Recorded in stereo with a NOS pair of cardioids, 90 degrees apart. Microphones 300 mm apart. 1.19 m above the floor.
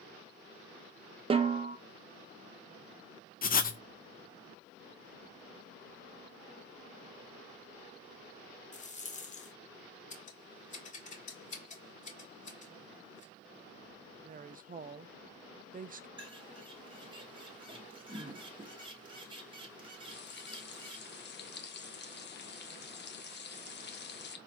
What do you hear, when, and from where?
1.3 s a snare drum: 20° right, 0.7 m
3.4 s writing: 30° left, 0.7 m
8.7 s a rattle: 25° left, 0.8 m
10.1 s scissors: 30° left, 1.6 m
14.2 s a woman speaking: 30° right, 0.7 m
16.2 s a bird: 15° right, 1.4 m
20.1 s frying: 40° left, 0.8 m